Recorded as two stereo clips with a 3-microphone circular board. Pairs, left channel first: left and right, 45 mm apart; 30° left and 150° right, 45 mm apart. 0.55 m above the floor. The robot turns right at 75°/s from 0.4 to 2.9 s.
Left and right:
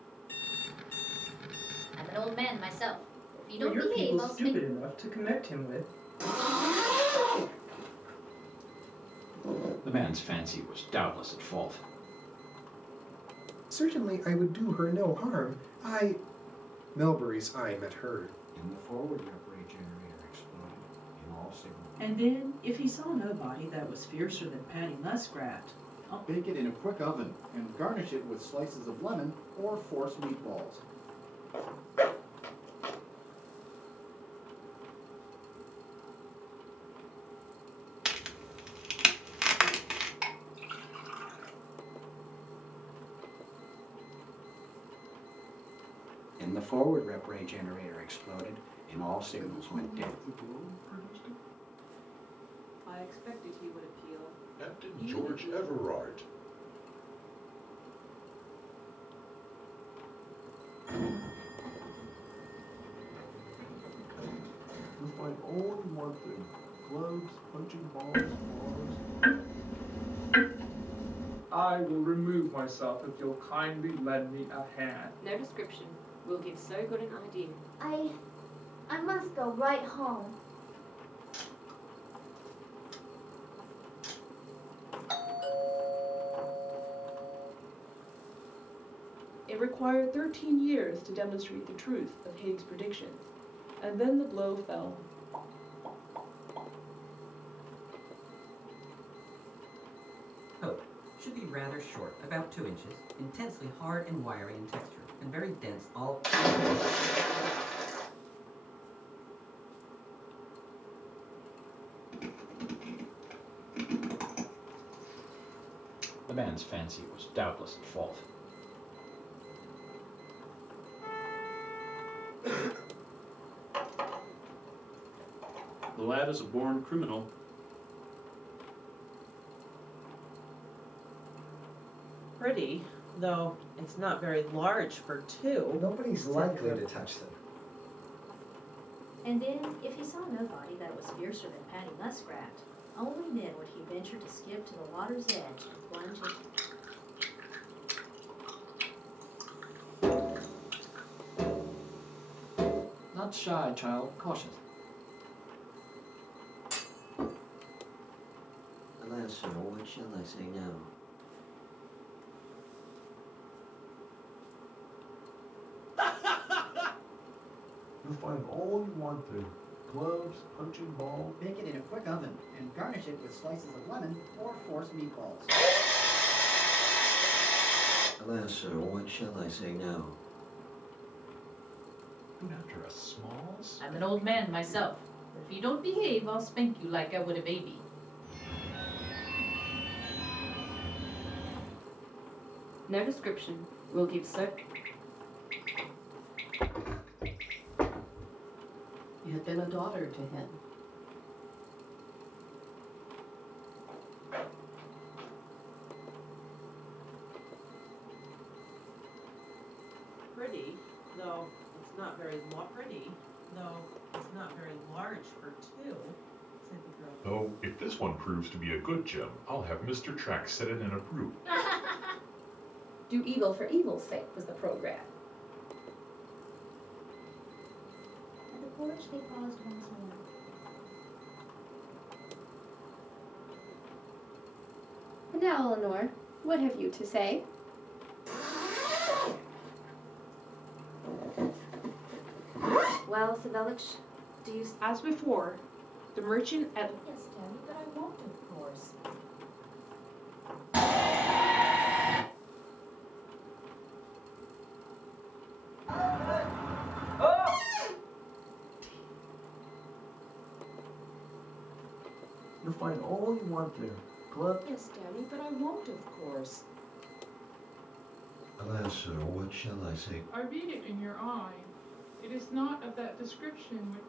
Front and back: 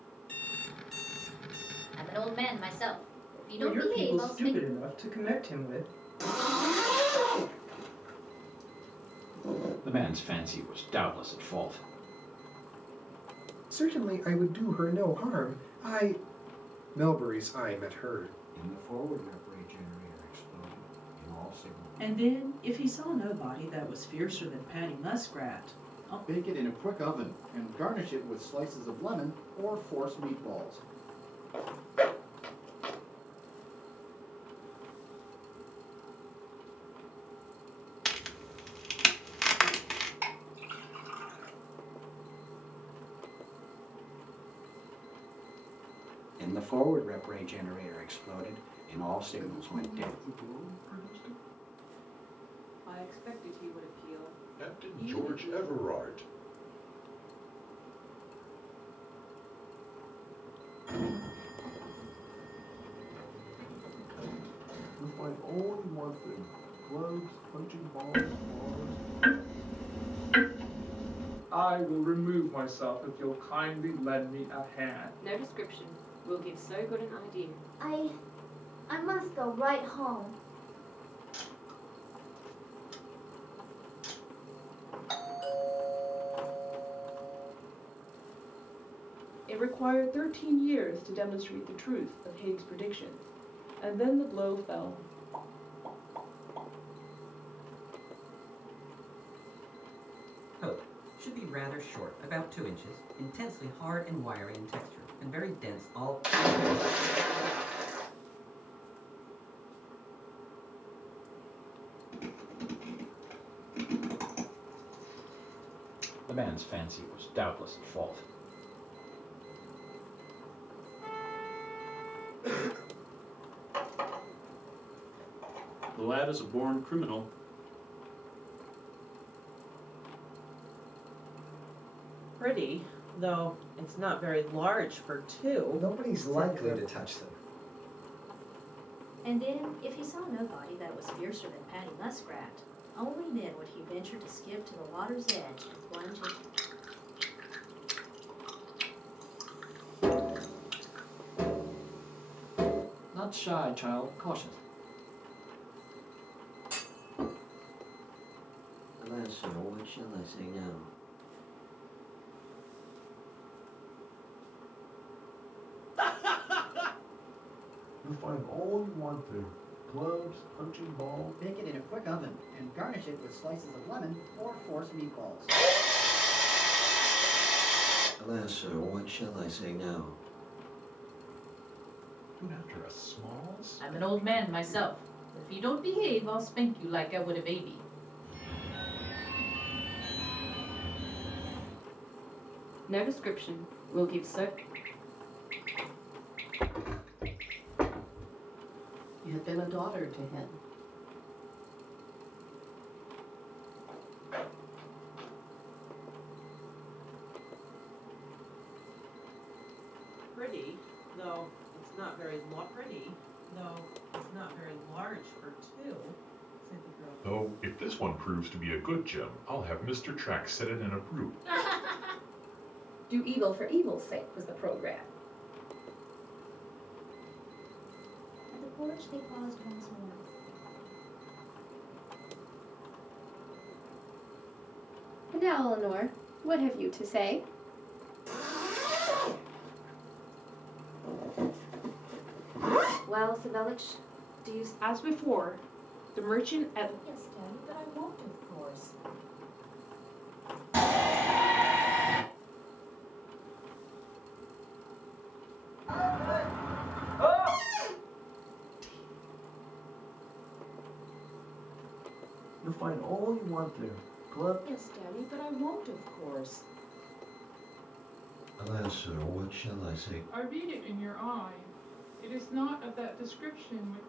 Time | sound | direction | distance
0.3 | an alarm clock | 70° left | 0.9 m
2.0 | a woman speaking | 65° right | 0.8 m
3.6 | a woman speaking | 140° left | 1.2 m
6.2 | a zipper | 65° right | 0.8 m
9.8 | a man speaking | 165° left | 0.8 m
13.7 | a man speaking | 175° right | 0.7 m
18.5 | a man speaking | 170° left | 1.1 m
22.0 | a woman speaking | 90° right | 1.5 m
26.3 | a man speaking | 105° right | 0.7 m
31.5 | a zipper | 95° left | 0.5 m
38.0 | a crack | 45° right | 0.5 m
40.2 | a clink | 165° right | 1.3 m
46.4 | a man speaking | 155° left | 0.7 m
49.4 | a man speaking | 150° left | 1.5 m
52.9 | a woman speaking | 170° right | 1.6 m
54.6 | a man speaking | 40° left | 0.8 m
60.9 | a sliding door | 110° right | 0.9 m
65.0 | a man speaking | 175° right | 0.8 m
68.1 | ticking | 110° left | 0.8 m
71.5 | a woman speaking | 100° right | 0.9 m
75.2 | a woman speaking | 60° left | 0.6 m
77.8 | a woman speaking | 170° left | 1.4 m
81.3 | a camera shutter | 145° right | 1.3 m
85.1 | a doorbell | 90° right | 1.3 m
89.5 | a woman speaking | 5° right | 0.7 m
95.3 | a pop | 145° right | 0.8 m
100.6 | a man speaking | 165° right | 1.9 m
106.2 | a splash | 160° left | 0.8 m
112.1 | chewing | 155° right | 1.4 m
116.3 | a man speaking | 170° right | 1.4 m
121.0 | a trumpet | 100° left | 0.6 m
122.4 | a cough | 120° right | 1.2 m
123.7 | a running tap | 160° right | 1.4 m
126.0 | a man speaking | 100° right | 0.7 m
132.4 | a woman speaking | 170° left | 0.8 m
135.8 | a man speaking | 130° left | 1.6 m
139.2 | a woman speaking | 135° left | 1.1 m
145.3 | chewing | 80° right | 0.7 m
150.0 | tapping | 170° left | 1.4 m
153.1 | a man speaking | 125° right | 0.9 m
156.7 | a clunk | straight behind | 1.8 m
159.0 | a man speaking | 165° left | 0.9 m
166.0 | laughter | 25° left | 0.6 m
168.0 | a man speaking | 175° right | 1.6 m
171.4 | a man speaking | 175° left | 1.2 m
175.5 | a drill | 140° left | 1.7 m
178.2 | a man speaking | 130° left | 0.9 m
182.4 | a man speaking | 160° right | 1.5 m
183.8 | a woman speaking | 25° right | 1.1 m
188.2 | a phone ringing | straight behind | 1.5 m
192.9 | a woman speaking | 35° right | 0.7 m
194.6 | a bird | 170° right | 1.7 m
196.6 | a thud | 145° left | 1.0 m
199.2 | a woman speaking | 125° left | 1.1 m
203.9 | a zipper | 100° right | 1.2 m
210.4 | a woman speaking | 95° left | 0.9 m
212.7 | a woman speaking | 170° left | 1.6 m
217.2 | a man speaking | 170° left | 1.6 m
221.4 | laughter | 130° left | 1.8 m
223.1 | a woman speaking | 160° right | 1.5 m
228.5 | a woman speaking | 60° right | 0.9 m
235.3 | a woman speaking | 130° left | 0.6 m
238.3 | a zipper | 160° right | 1.7 m
243.1 | a woman speaking | 145° right | 1.2 m
244.8 | a woman speaking | 40° left | 0.6 m
247.0 | a woman speaking | 130° right | 1.3 m
250.7 | a shout | 140° right | 1.4 m
255.9 | a shout | 170° right | 1.9 m
257.5 | a cupboard door | 135° right | 1.0 m
258.8 | whispering | 75° right | 0.8 m
262.6 | a man speaking | 145° right | 1.6 m
264.6 | a woman speaking | 5° right | 0.7 m
268.6 | a man speaking | 170° right | 1.8 m
270.3 | a woman speaking | 155° left | 1.5 m